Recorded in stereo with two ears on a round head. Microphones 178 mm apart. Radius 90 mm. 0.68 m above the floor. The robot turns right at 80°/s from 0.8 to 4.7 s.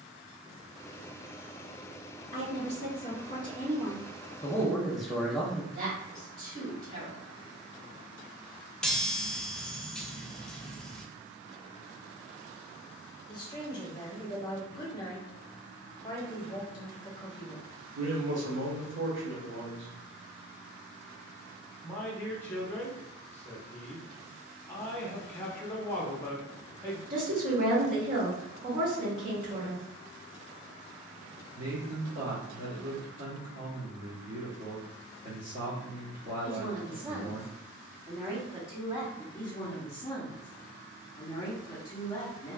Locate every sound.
2.3 s a woman speaking: 60° left, 1.3 m; by 4.1 s 160° right, 1.3 m
4.4 s a man speaking: 15° left (ahead or behind), 0.6 m; by 5.6 s centre (ahead or behind), 0.6 m
5.7 s a woman speaking: 40° right (ahead or behind), 2.0 m
8.8 s a chime: 5° left (ahead or behind), 0.5 m
13.3 s a woman speaking: 20° left (ahead or behind), 1.1 m
17.9 s a man speaking: 65° right (ahead or behind), 1.3 m
21.8 s a man speaking: 10° left (ahead or behind), 0.7 m
27.1 s a woman speaking: 45° right (ahead or behind), 1.7 m
31.5 s a man speaking: 45° right (ahead or behind), 1.6 m
36.4 s a woman speaking: 25° right (ahead or behind), 1.1 m
39.3 s a woman speaking: 25° left (ahead or behind), 1.2 m